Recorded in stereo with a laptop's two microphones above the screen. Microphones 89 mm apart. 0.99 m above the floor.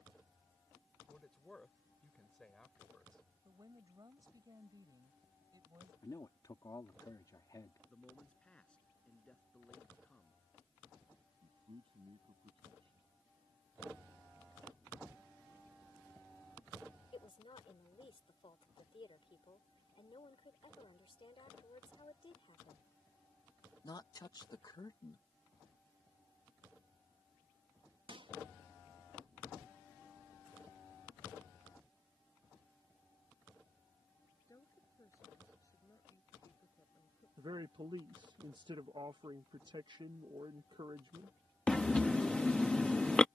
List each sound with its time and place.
1.1 s a man speaking: 5° left (ahead or behind)
3.5 s a woman speaking: 45° right (ahead or behind)
6.0 s a man speaking: 45° left (ahead or behind)
7.9 s a man speaking: 10° left (ahead or behind)
11.4 s a man speaking: 70° right (ahead or behind)
17.1 s a woman speaking: 80° left
23.8 s a woman speaking: 45° left (ahead or behind)
28.1 s a microwave: 70° right (ahead or behind)
34.5 s a woman speaking: 40° left (ahead or behind)
37.4 s a man speaking: 60° right (ahead or behind)
41.7 s breathing: 15° left (ahead or behind)